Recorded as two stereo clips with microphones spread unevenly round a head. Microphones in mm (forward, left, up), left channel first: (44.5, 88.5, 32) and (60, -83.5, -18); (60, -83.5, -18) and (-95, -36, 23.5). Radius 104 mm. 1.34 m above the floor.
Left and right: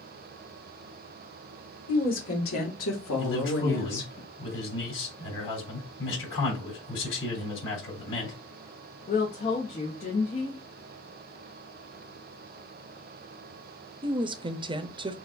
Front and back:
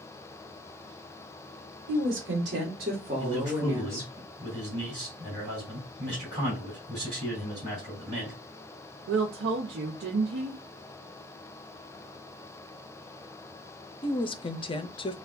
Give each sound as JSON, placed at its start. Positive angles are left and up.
{"t": 1.9, "sound": "a woman speaking", "azimuth_deg": 135, "distance_m": 1.5}
{"t": 3.2, "sound": "a man speaking", "azimuth_deg": 90, "distance_m": 3.5}
{"t": 9.1, "sound": "a woman speaking", "azimuth_deg": 155, "distance_m": 0.7}
{"t": 14.0, "sound": "a woman speaking", "azimuth_deg": -50, "distance_m": 0.6}